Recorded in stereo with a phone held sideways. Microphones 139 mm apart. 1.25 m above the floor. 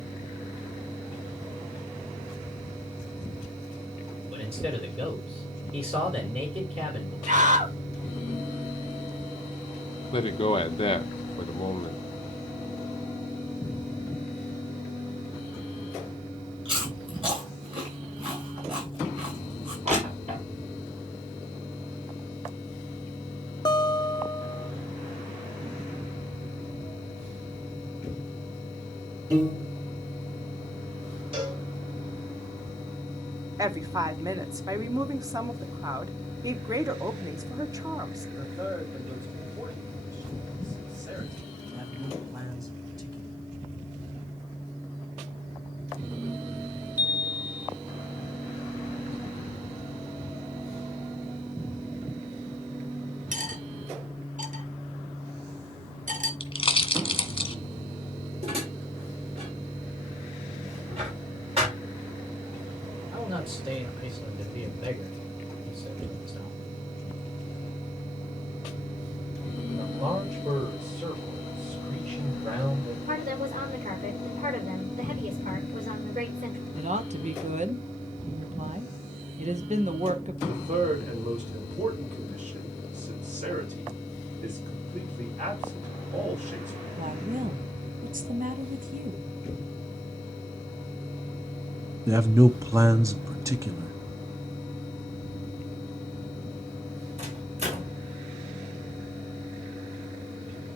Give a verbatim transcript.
But instead of the ghost, he saw the naked cabin boy. Let it go at that for the moment. Every five minutes, by removing some of the crowd, gave greater openings for her charms. The third and most important was sincerity. Have no plans in particular. Stay in Iceland and be a beggar, he said to himself. A large bird circled, screeching round and part of them was on the carpet, and part of them, the heaviest part, was on the great center. It ought to be good, he replied. It has been the work of the third and most important condition, sincerity, is completely absent in all Shakespeare. Why, Will, what's the matter with you? They have no plans in particular.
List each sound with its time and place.
4.3 s a man speaking: 45° right (ahead or behind), 4 m
7.3 s a scream: 60° right (ahead or behind), 1.7 m
10.1 s a man speaking: 40° left (ahead or behind), 1.0 m
16.6 s chewing: 40° right (ahead or behind), 6 m
19.9 s crushing: 55° right (ahead or behind), 5.5 m
23.6 s a guitar: 30° left (ahead or behind), 0.6 m
29.3 s a piano: 25° right (ahead or behind), 8 m
31.3 s a cowbell: 40° right (ahead or behind), 7.5 m
33.6 s a woman speaking: 25° right (ahead or behind), 0.9 m
38.4 s a man speaking: 25° right (ahead or behind), 6 m
41.7 s a man speaking: 25° right (ahead or behind), 2.5 m
47.0 s a chime: 15° right (ahead or behind), 0.6 m
53.3 s cutlery clinking: 70° right (ahead or behind), 1.0 m
56.4 s a pop: 40° left (ahead or behind), 1.2 m
58.4 s dishes clattering: 50° right (ahead or behind), 5.5 m
63.1 s a man speaking: 40° right (ahead or behind), 3.5 m
69.8 s a man speaking: 45° right (ahead or behind), 6.5 m
73.0 s a woman speaking: 75° right (ahead or behind), 4 m
76.7 s a woman speaking: 60° right (ahead or behind), 1.0 m
80.4 s a man speaking: 60° right (ahead or behind), 4 m
87.0 s a woman speaking: 85° right, 0.9 m
92.1 s a man speaking: 20° right (ahead or behind), 0.6 m
97.2 s a microwave: 55° right (ahead or behind), 2.5 m